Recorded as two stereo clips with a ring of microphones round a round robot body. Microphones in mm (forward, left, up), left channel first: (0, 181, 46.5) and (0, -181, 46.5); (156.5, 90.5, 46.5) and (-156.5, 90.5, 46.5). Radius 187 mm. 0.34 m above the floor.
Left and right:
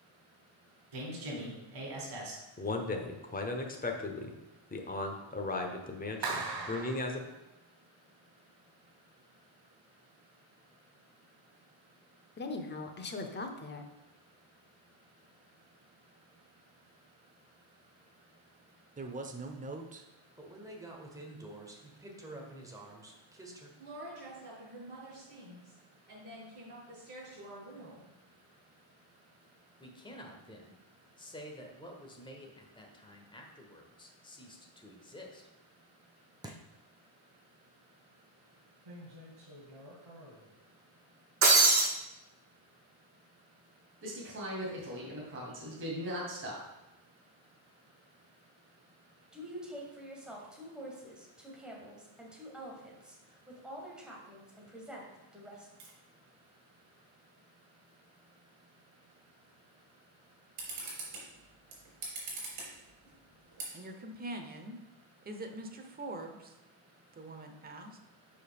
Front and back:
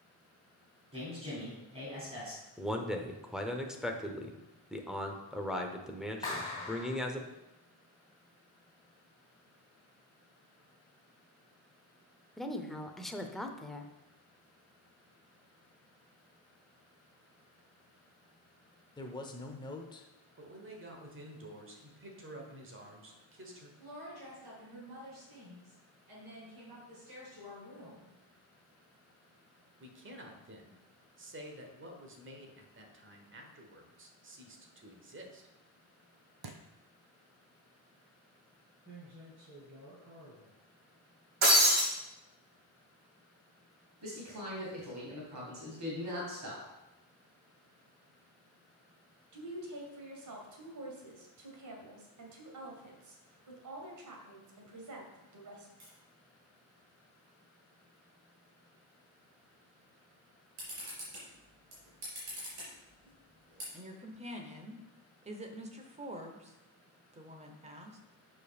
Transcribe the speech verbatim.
One day, quite unexpectedly, the aunt arrived at the mansion, bringing as a But anyhow, I shall have got there. There was no note. But when they got within doors, he picked her up in his arms, kissed her. Laura dressed up in her mother's things, and then came up the stairs to our room. We cannot, then, say that what was made at that time afterwards ceased to exist. Things ain't so dark, are they? This decline of Italy and the provinces did not stop. Do you take for yourself two horses, two camels, and two elephants, with all their trappings, and present the rest? And your companion, is it Mister Forbes? The woman asked.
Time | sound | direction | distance
0.9 | a man speaking | 105° right | 4 m
2.6 | a man speaking | 95° left | 0.9 m
6.2 | a clap | 80° right | 2.5 m
12.4 | a woman speaking | 90° left | 0.9 m
19.0 | a man speaking | 55° right | 0.9 m
20.4 | a man speaking | 165° right | 1.5 m
23.8 | a woman speaking | 160° right | 4.5 m
29.8 | a man speaking | 160° left | 1.3 m
36.4 | a thud | 170° right | 1.1 m
38.9 | a man speaking | 125° right | 3 m
41.4 | breaking glass | 145° right | 4.5 m
44.0 | a man speaking | 145° right | 2.5 m
49.3 | a woman speaking | straight behind | 2 m
55.8 | tapping | 115° right | 3 m
60.6 | a camera shutter | 125° right | 4.5 m
63.7 | a woman speaking | 130° right | 0.9 m